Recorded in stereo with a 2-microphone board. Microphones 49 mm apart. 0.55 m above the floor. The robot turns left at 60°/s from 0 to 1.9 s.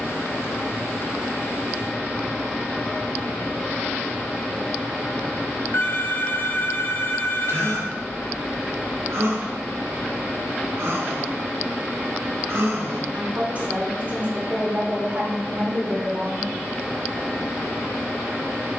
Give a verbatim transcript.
Saya bisa berubah dari hal yang berbeda.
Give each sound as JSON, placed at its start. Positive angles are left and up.
{"t": 5.7, "sound": "a phone ringing", "side_deg": 50, "distance_m": 1.0}
{"t": 7.5, "sound": "a gasp", "side_deg": -60, "distance_m": 1.9}
{"t": 13.1, "sound": "a woman speaking", "side_deg": -35, "distance_m": 2.0}